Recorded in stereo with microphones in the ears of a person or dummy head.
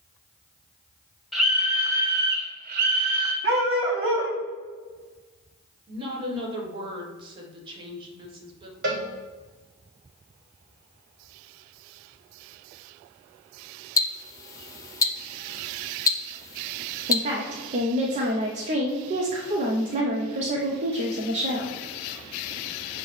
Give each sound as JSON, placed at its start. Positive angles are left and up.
{"t": 1.3, "sound": "a scream", "side_deg": 0, "distance_m": 1.4}
{"t": 3.4, "sound": "a dog barking", "side_deg": -30, "distance_m": 1.1}
{"t": 5.9, "sound": "a woman speaking", "side_deg": -30, "distance_m": 1.3}
{"t": 8.8, "sound": "a cowbell", "side_deg": -45, "distance_m": 1.3}
{"t": 14.0, "sound": "ticking", "side_deg": 20, "distance_m": 0.7}
{"t": 17.1, "sound": "a woman speaking", "side_deg": -40, "distance_m": 0.6}